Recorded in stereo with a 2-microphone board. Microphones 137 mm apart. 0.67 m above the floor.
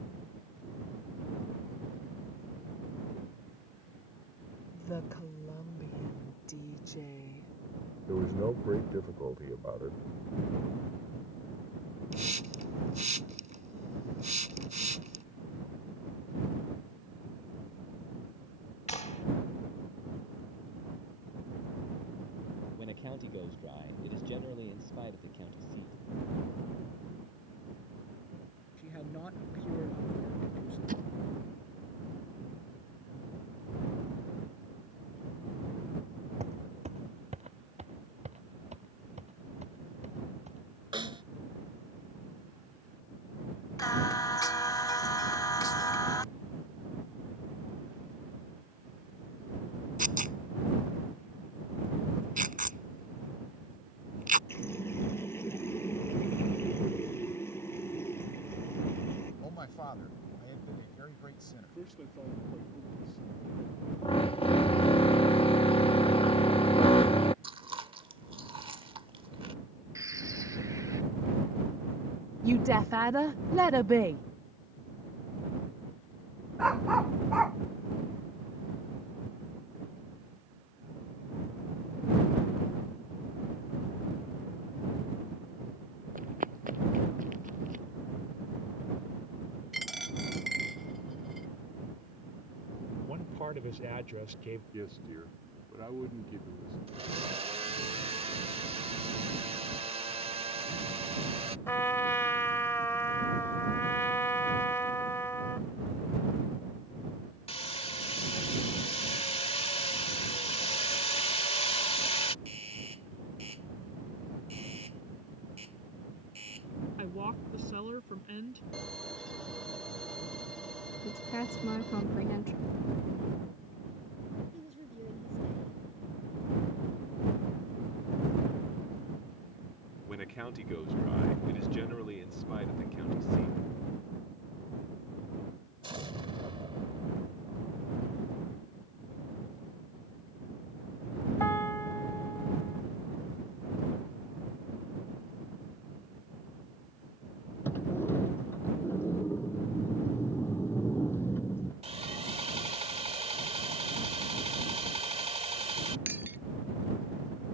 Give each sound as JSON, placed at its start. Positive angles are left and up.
{"t": 4.7, "sound": "a woman speaking", "side_deg": 20}
{"t": 8.1, "sound": "a man speaking", "side_deg": -30}
{"t": 12.1, "sound": "a hiss", "side_deg": -65}
{"t": 18.9, "sound": "a clap", "side_deg": 55}
{"t": 22.8, "sound": "a man speaking", "side_deg": -35}
{"t": 28.8, "sound": "a man speaking", "side_deg": 10}
{"t": 30.9, "sound": "hammering", "side_deg": -85}
{"t": 36.4, "sound": "footsteps", "side_deg": -55}
{"t": 40.9, "sound": "a snare drum", "side_deg": -35}
{"t": 43.8, "sound": "singing", "side_deg": 25}
{"t": 50.0, "sound": "tearing paper", "side_deg": -80}
{"t": 54.5, "sound": "a running tap", "side_deg": 20}
{"t": 59.4, "sound": "a man speaking", "side_deg": 30}
{"t": 61.6, "sound": "a man speaking", "side_deg": 0}
{"t": 64.0, "sound": "a drill", "side_deg": 45}
{"t": 67.4, "sound": "chewing", "side_deg": -40}
{"t": 70.0, "sound": "a bird", "side_deg": -25}
{"t": 72.4, "sound": "a woman speaking", "side_deg": -25}
{"t": 76.6, "sound": "a dog barking", "side_deg": -5}
{"t": 86.2, "sound": "running footsteps", "side_deg": -80}
{"t": 89.7, "sound": "a dropped coin", "side_deg": 0}
{"t": 93.1, "sound": "a man speaking", "side_deg": -65}
{"t": 94.7, "sound": "a man speaking", "side_deg": -35}
{"t": 96.9, "sound": "a blender", "side_deg": -45}
{"t": 101.7, "sound": "a trumpet", "side_deg": 20}
{"t": 107.5, "sound": "hammering", "side_deg": 50}
{"t": 112.5, "sound": "a doorbell", "side_deg": -45}
{"t": 117.0, "sound": "a woman speaking", "side_deg": -65}
{"t": 118.7, "sound": "a violin", "side_deg": 5}
{"t": 121.0, "sound": "a woman speaking", "side_deg": 20}
{"t": 124.5, "sound": "a woman speaking", "side_deg": -55}
{"t": 130.1, "sound": "a man speaking", "side_deg": 0}
{"t": 135.8, "sound": "an explosion", "side_deg": -40}
{"t": 141.4, "sound": "a piano", "side_deg": 20}
{"t": 147.7, "sound": "a sliding door", "side_deg": 15}
{"t": 151.8, "sound": "sawing", "side_deg": -50}
{"t": 156.1, "sound": "breaking glass", "side_deg": -15}